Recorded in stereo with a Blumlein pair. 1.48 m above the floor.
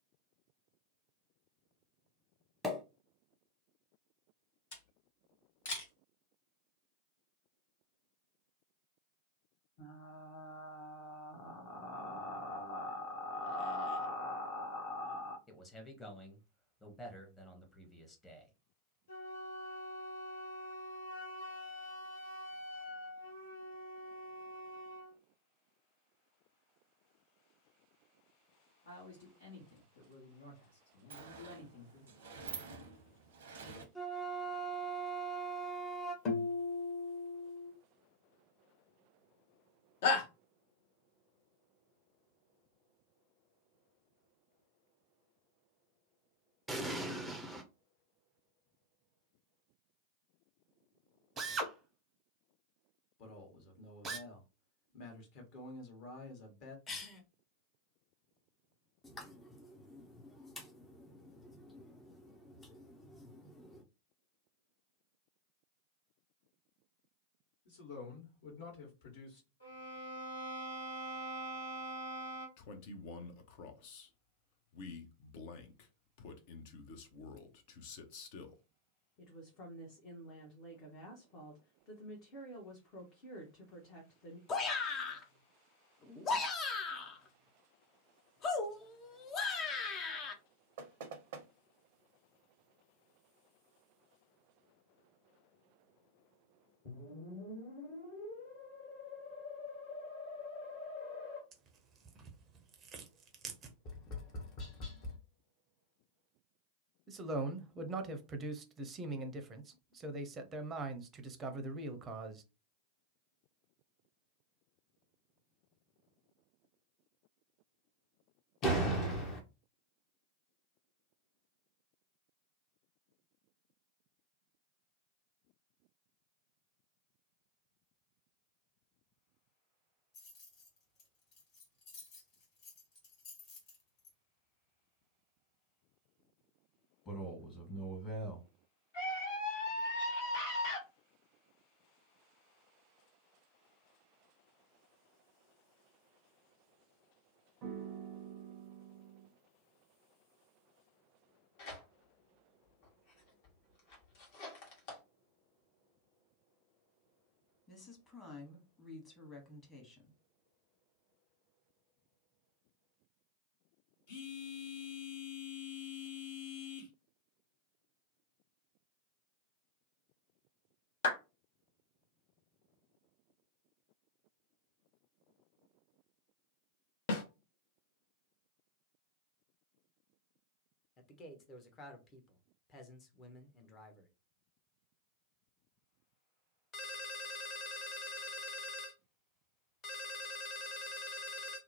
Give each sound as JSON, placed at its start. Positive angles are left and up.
{"t": 2.6, "sound": "a pop", "azimuth_deg": 0, "distance_m": 0.9}
{"t": 4.7, "sound": "a camera shutter", "azimuth_deg": 55, "distance_m": 1.6}
{"t": 9.8, "sound": "frying", "azimuth_deg": 40, "distance_m": 0.9}
{"t": 15.5, "sound": "a man speaking", "azimuth_deg": 15, "distance_m": 0.9}
{"t": 19.1, "sound": "a flute", "azimuth_deg": 65, "distance_m": 0.8}
{"t": 28.9, "sound": "a man speaking", "azimuth_deg": 65, "distance_m": 1.2}
{"t": 31.1, "sound": "a sliding door", "azimuth_deg": -60, "distance_m": 0.7}
{"t": 34.0, "sound": "a flute", "azimuth_deg": 5, "distance_m": 0.5}
{"t": 36.2, "sound": "a guitar", "azimuth_deg": 30, "distance_m": 1.1}
{"t": 40.0, "sound": "a shout", "azimuth_deg": 55, "distance_m": 0.9}
{"t": 46.7, "sound": "an explosion", "azimuth_deg": -5, "distance_m": 0.6}
{"t": 51.4, "sound": "a drill", "azimuth_deg": -20, "distance_m": 0.7}
{"t": 53.2, "sound": "a man speaking", "azimuth_deg": 40, "distance_m": 1.2}
{"t": 56.9, "sound": "a cough", "azimuth_deg": 20, "distance_m": 0.8}
{"t": 59.0, "sound": "a pop", "azimuth_deg": 15, "distance_m": 0.6}
{"t": 67.7, "sound": "a man speaking", "azimuth_deg": 60, "distance_m": 1.4}
{"t": 69.6, "sound": "a violin", "azimuth_deg": 70, "distance_m": 1.6}
{"t": 72.6, "sound": "a man speaking", "azimuth_deg": 50, "distance_m": 0.7}
{"t": 79.2, "sound": "a woman speaking", "azimuth_deg": 40, "distance_m": 0.8}
{"t": 84.5, "sound": "a shout", "azimuth_deg": 30, "distance_m": 0.5}
{"t": 90.8, "sound": "knocking", "azimuth_deg": -55, "distance_m": 0.6}
{"t": 96.8, "sound": "a whoosh", "azimuth_deg": 50, "distance_m": 1.4}
{"t": 101.5, "sound": "tearing paper", "azimuth_deg": -25, "distance_m": 0.6}
{"t": 103.8, "sound": "tapping", "azimuth_deg": 35, "distance_m": 0.8}
{"t": 107.1, "sound": "a man speaking", "azimuth_deg": -20, "distance_m": 0.6}
{"t": 118.6, "sound": "a door slam", "azimuth_deg": 30, "distance_m": 0.8}
{"t": 130.1, "sound": "keys jangling", "azimuth_deg": 40, "distance_m": 1.6}
{"t": 137.1, "sound": "a man speaking", "azimuth_deg": 30, "distance_m": 1.6}
{"t": 138.9, "sound": "a scream", "azimuth_deg": 55, "distance_m": 1.4}
{"t": 147.6, "sound": "a piano", "azimuth_deg": -40, "distance_m": 0.6}
{"t": 151.6, "sound": "tearing paper", "azimuth_deg": 50, "distance_m": 1.1}
{"t": 157.7, "sound": "a woman speaking", "azimuth_deg": 20, "distance_m": 1.2}
{"t": 164.1, "sound": "a phone buzzing", "azimuth_deg": 50, "distance_m": 1.2}
{"t": 171.0, "sound": "a clap", "azimuth_deg": 60, "distance_m": 0.8}
{"t": 177.1, "sound": "a snare drum", "azimuth_deg": 55, "distance_m": 0.6}
{"t": 181.0, "sound": "a man speaking", "azimuth_deg": 25, "distance_m": 0.8}
{"t": 186.7, "sound": "a ringtone", "azimuth_deg": 30, "distance_m": 1.1}